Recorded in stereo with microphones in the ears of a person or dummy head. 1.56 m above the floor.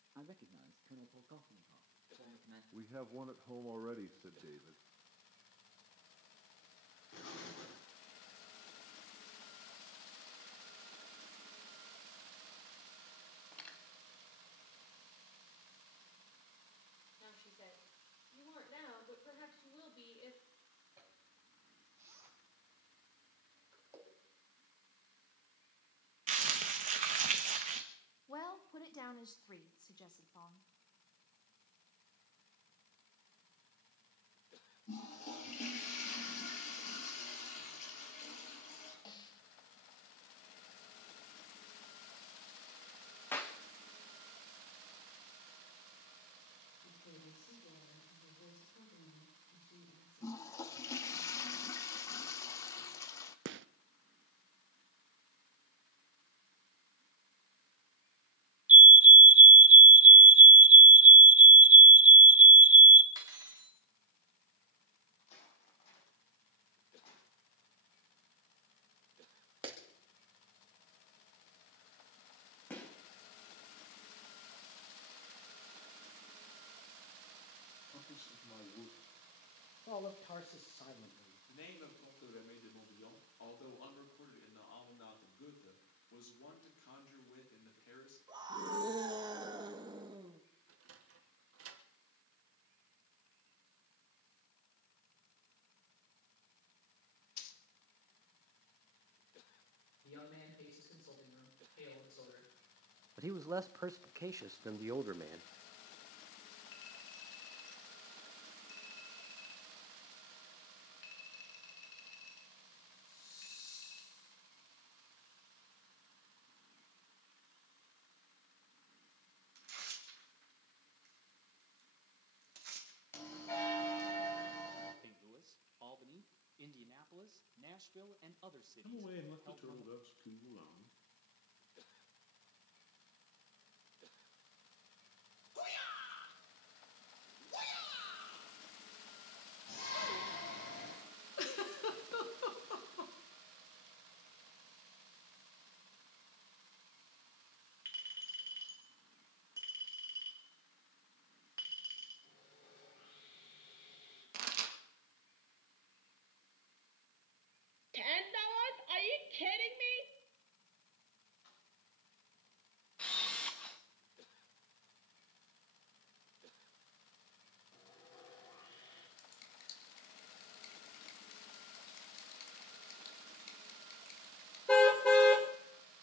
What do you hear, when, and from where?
0.1 s a man speaking: 10° right (ahead or behind), 0.6 m; by 2.6 s 55° right (ahead or behind), 1.8 m
2.7 s a man speaking: 15° right (ahead or behind), 0.7 m
7.1 s an explosion: 75° left (ahead or behind), 4.5 m
13.5 s cutlery clinking: 5° left (ahead or behind), 1.4 m
17.2 s a woman speaking: 25° left (ahead or behind), 5.5 m
21.0 s a zipper: 20° right (ahead or behind), 5 m
26.3 s crumpling: 40° right (ahead or behind), 1.3 m
28.3 s a woman speaking: 25° left (ahead or behind), 1.2 m
34.9 s a toilet flushing: 45° left (ahead or behind), 5.5 m
39.0 s a snare drum: 25° left (ahead or behind), 1.5 m
43.3 s a clap: 15° left (ahead or behind), 1.6 m
46.8 s a woman speaking: 85° left, 5.5 m
50.2 s a toilet flushing: 15° left (ahead or behind), 1.0 m
53.5 s a gunshot: 60° right (ahead or behind), 0.5 m
58.7 s a fire alarm: 5° right (ahead or behind), 0.6 m
63.1 s cutlery clinking: 20° right (ahead or behind), 1.8 m
65.2 s footsteps: 40° left (ahead or behind), 4.5 m; by 67.2 s 30° left (ahead or behind), 5 m
69.6 s a clap: 25° right (ahead or behind), 2.0 m
72.7 s a gunshot: 10° left (ahead or behind), 6 m
77.9 s a man speaking: 15° left (ahead or behind), 2.5 m
79.9 s a man speaking: 35° left (ahead or behind), 1.9 m
81.5 s a man speaking: 80° left, 4.5 m
88.3 s a scream: 30° right (ahead or behind), 2.5 m
90.7 s a sliding door: 80° right, 1.3 m
97.4 s a dropped coin: 50° left (ahead or behind), 1.8 m
100.0 s a man speaking: 85° left, 7.5 m
103.2 s a man speaking: 15° right (ahead or behind), 0.5 m
106.7 s a clink: 70° left (ahead or behind), 2.5 m
113.1 s a hiss: 20° left (ahead or behind), 7 m
119.5 s tearing paper: 50° right (ahead or behind), 1.8 m
123.1 s a bell: 10° left (ahead or behind), 4.5 m
125.0 s a man speaking: 30° right (ahead or behind), 1.3 m
128.8 s a man speaking: 85° left, 1.2 m
135.6 s a shout: 70° left (ahead or behind), 3.5 m
139.7 s a shout: 55° left (ahead or behind), 9.5 m
141.4 s a giggle: 75° left (ahead or behind), 1.7 m
147.8 s a clink: 15° right (ahead or behind), 2.0 m
152.2 s sawing: 55° left (ahead or behind), 8 m
154.3 s a pop: 60° right (ahead or behind), 2 m
157.9 s a shout: 50° right (ahead or behind), 1.2 m
161.4 s keys jangling: 70° left (ahead or behind), 6 m
163.0 s a camera shutter: 10° left (ahead or behind), 1.4 m
167.7 s sawing: 25° left (ahead or behind), 3 m
169.2 s a finger snap: 55° left (ahead or behind), 4 m
174.7 s a car horn: 5° left (ahead or behind), 3 m